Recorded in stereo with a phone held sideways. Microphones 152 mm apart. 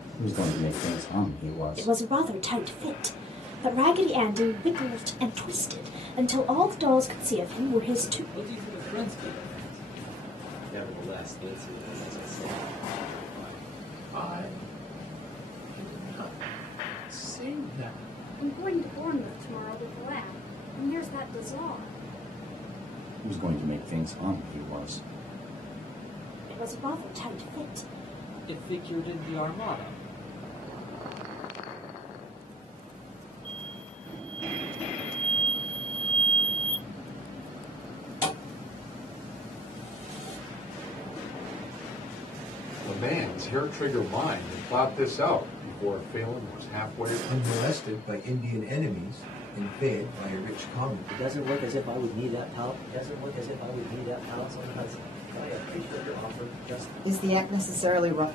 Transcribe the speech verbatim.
He was going to make things hum, he was. It was a rather tight fit, but Raggedy Andy wiggled and twisted until all the dolls could see of him were his two... Nevertheless, Nancy, as I said, I did not say that. I'm going to Bournemouth tomorrow with the lab, and there's that bazaar. He was going to make things hum, he was. It was a rather tight fit. It figured in the Armada. The man's hair-trigger mind had thought this out before Phelan was halfway. Unmolested by Indian enemies and fed by a rich common. It doesn't look as if I would need that help. It doesn't look as if I would need that help. Sometimes I appreciate your offer. Just is the act necessarily rough?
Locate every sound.
0.2 s a man speaking: 50° left (ahead or behind), 0.6 m
1.8 s a woman speaking: 45° right (ahead or behind), 0.7 m
8.3 s a man speaking: 20° right (ahead or behind), 1.3 m
10.7 s a man speaking: 25° left (ahead or behind), 1.1 m
14.1 s a woman speaking: 65° right (ahead or behind), 1.3 m
18.4 s a woman speaking: 70° left (ahead or behind), 0.7 m
23.2 s a man speaking: 50° right (ahead or behind), 0.7 m
26.5 s a woman speaking: 45° right (ahead or behind), 0.9 m
28.5 s a man speaking: 35° left (ahead or behind), 0.6 m
33.5 s an explosion: 60° left (ahead or behind), 0.7 m
38.2 s a thud: 20° left (ahead or behind), 1.3 m
42.9 s a man speaking: 15° left (ahead or behind), 1.1 m
47.3 s a man speaking: 80° right, 1.5 m
51.1 s a man speaking: 35° right (ahead or behind), 0.6 m
52.8 s a man speaking: 65° right (ahead or behind), 1.4 m
57.0 s a man speaking: 40° right (ahead or behind), 0.6 m